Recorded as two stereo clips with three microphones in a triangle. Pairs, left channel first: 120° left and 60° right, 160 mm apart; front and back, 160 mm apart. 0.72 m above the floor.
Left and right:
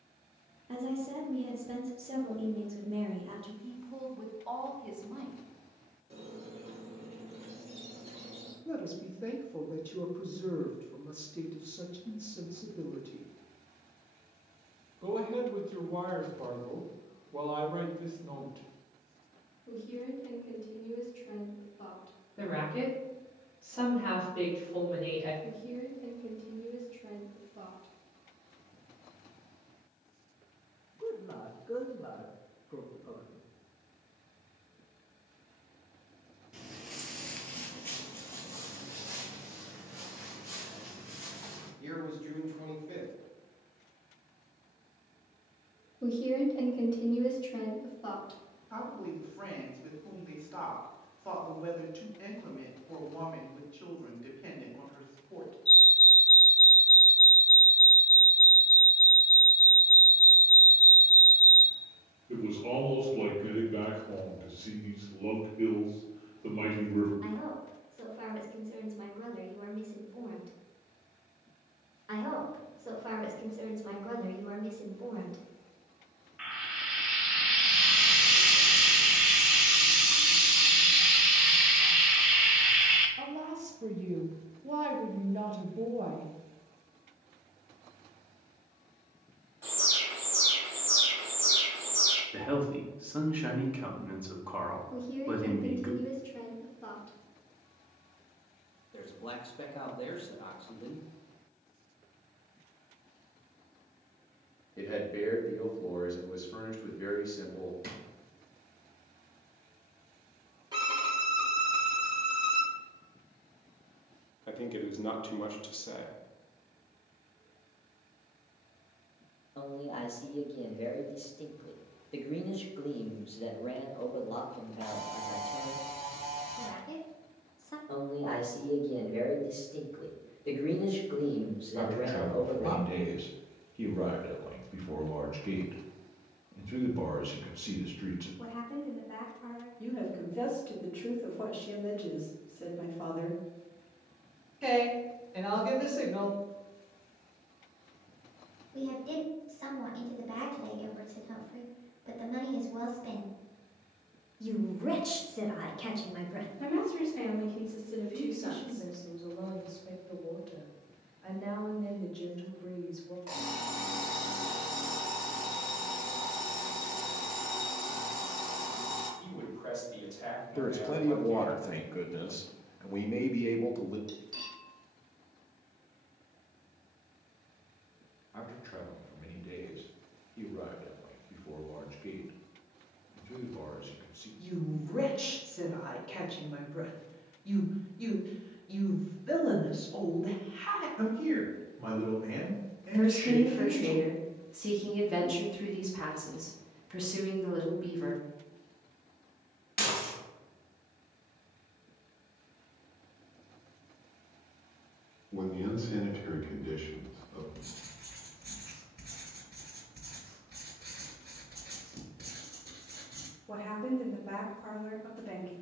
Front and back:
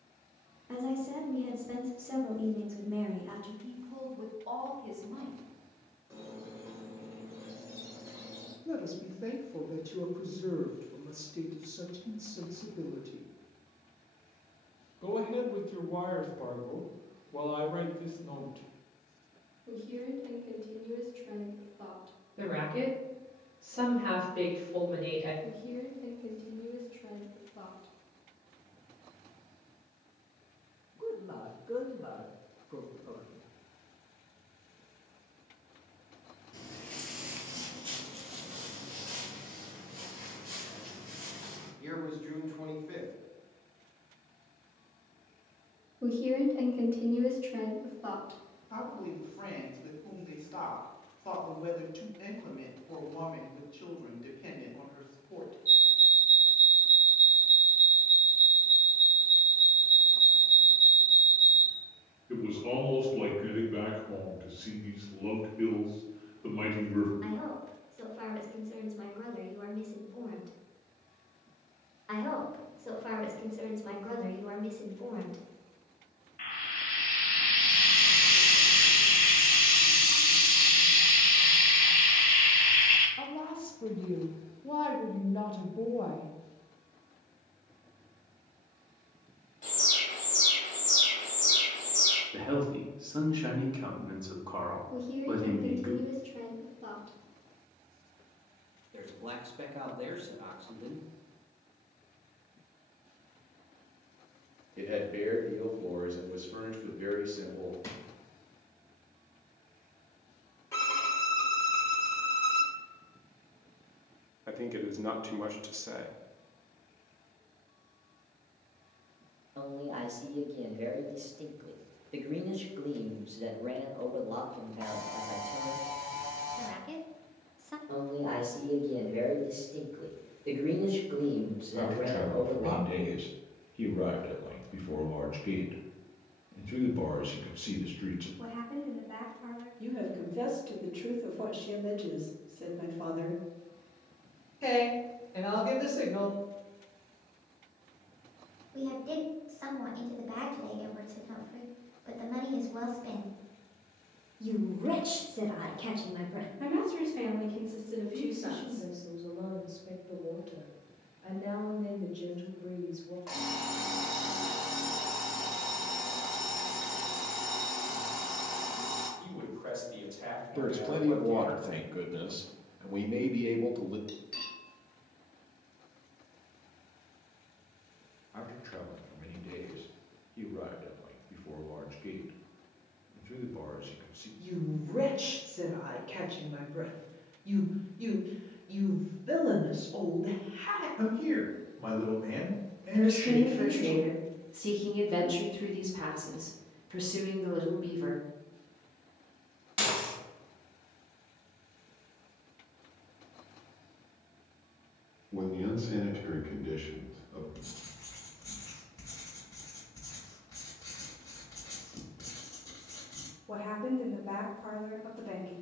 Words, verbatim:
As I said, we had spent several evenings with Mary after he pulled with all his might. Let us be thankful that you are preserved from a state of such insensibility. Go ahead with your wires, Fargo, while I write this note. Coherent and continuous trend of thought. The racket? Some half-baked fulminate at... Coherent and continuous trend of thought. Good lad, good lad, broke the party. Year was June twenty-fifth. Coherent and continuous trend of thought. Probably the friends with whom they stopped thought the weather too inclement for a woman with children dependent on her support. It was almost like getting back home to see these loved hills, the mighty river. I hope, so far as concerns my brother, you are misinformed. I hope, so far as concerns my brother, you are misinformed. Alas for you! Why were you not a boy? The healthy, sunshiny countenance of Carl. Let him be good. Continuous trend of thought. There's a black speck out there, said Oxenden. It had bare deal floors and was furnished with very simple... I think it is not too much to say. Only I see again very distinctly the greenish gleams that ran over lock and barrel as I turned. The racket? Some Only I see again very distinctly the greenish gleams that After ran over lock. After travel for many days, he arrived at length before a large gate, and through the bars he could see the streets. What happened in the back parlor? You have confessed to the truth of what she alleges, said my father. Okay, and I'll give the signal. We have dipped somewhat into the bag today, Edward, said Humphrey, but the money is well spent. You wretch, said I, catching my breath. My master's family consisted of two sons. Fishing vessels alone inspect the water, and now and then the gentle breeze will... He would press the attack. There is plenty of water, thank goodness, and we may be able to live... After traveling for many days, he arrived at length before a large gate, and through the bars he could see... You wretch, said I, catching my breath. You, you, you villainous old hack. Come here, my little man. Her skinny fur trader, seeking adventure through these passes, pursuing the little beaver. When the unsanitary conditions of... What happened in the back parlor of the banking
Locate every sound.
0.7 s a woman speaking: 105° right, 1.0 m
3.6 s a woman speaking: 145° right, 0.9 m
6.1 s a squeak: 110° right, 0.8 m
8.7 s a woman speaking: 165° left, 0.8 m
15.0 s a man speaking: 25° right, 0.7 m
19.7 s a woman speaking: 140° left, 1.3 m
22.4 s a woman speaking: 160° right, 1.6 m
25.4 s a woman speaking: 40° right, 0.7 m
31.0 s a man speaking: 170° left, 0.6 m
36.5 s footsteps: 20° left, 0.7 m; by 41.7 s 170° right, 2.5 m
41.8 s a man speaking: 105° right, 2.0 m
46.0 s a woman speaking: 120° left, 0.9 m
48.7 s a woman speaking: 45° left, 0.9 m
55.6 s a fire alarm: 120° left, 1.7 m
62.3 s a man speaking: 100° right, 1.9 m
67.2 s a woman speaking: 90° right, 0.8 m
72.1 s a woman speaking: 95° right, 1.1 m
76.4 s frying: 25° left, 0.8 m
83.2 s a woman speaking: 45° right, 0.7 m
89.6 s an alarm: 10° left, 0.8 m
92.3 s a man speaking: 135° right, 0.8 m
94.9 s a woman speaking: 165° right, 1.1 m
98.9 s a man speaking: 155° left, 0.7 m
104.8 s a man speaking: straight behind, 0.9 m
107.8 s a drawer: 70° right, 0.6 m
110.7 s a violin: 50° right, 0.7 m
114.5 s a man speaking: 120° left, 0.5 m
119.5 s a man speaking: 155° left, 0.6 m
124.8 s a camera shutter: 110° right, 0.8 m
126.6 s a woman speaking: 85° left, 0.6 m
127.9 s a man speaking: 155° left, 1.8 m
131.8 s a man speaking: straight ahead, 0.6 m
138.4 s a woman speaking: 155° left, 1.0 m
139.8 s a woman speaking: 165° right, 1.4 m
144.6 s a woman speaking: 15° left, 1.0 m
148.7 s a woman speaking: 110° right, 1.9 m
154.4 s a woman speaking: 155° right, 1.1 m
156.6 s a woman speaking: 165° left, 1.7 m
158.0 s a woman speaking: 155° right, 1.4 m
163.3 s an alarm clock: 95° right, 1.0 m
169.2 s a man speaking: 175° right, 1.4 m
170.6 s a man speaking: 175° left, 0.5 m
174.1 s cutlery clinking: straight ahead, 0.5 m
178.3 s a man speaking: 60° left, 0.7 m
184.4 s a woman speaking: 155° right, 1.5 m
191.0 s a man speaking: 120° right, 1.2 m
192.9 s a woman speaking: 145° right, 1.1 m
199.8 s dishes clattering: 125° left, 1.1 m
205.3 s a man speaking: 145° left, 1.9 m
207.6 s writing: 70° right, 0.7 m
213.5 s a woman speaking: 170° right, 1.3 m